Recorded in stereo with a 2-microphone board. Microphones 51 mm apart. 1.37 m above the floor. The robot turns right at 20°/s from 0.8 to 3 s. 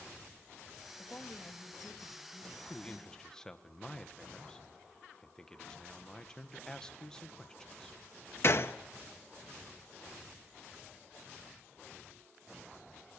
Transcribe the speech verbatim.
If only I knew Jacob's beauty. You interest yourself in my affairs. I think it is now my turn to ask you some questions.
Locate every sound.
1.0 s a woman speaking: 145° left, 1.9 m; by 3.3 s 175° right, 1.9 m
2.4 s a man speaking: 25° left (ahead or behind), 1.4 m; by 8.0 s 10° left (ahead or behind), 1.4 m
8.4 s a gunshot: 55° left (ahead or behind), 1.1 m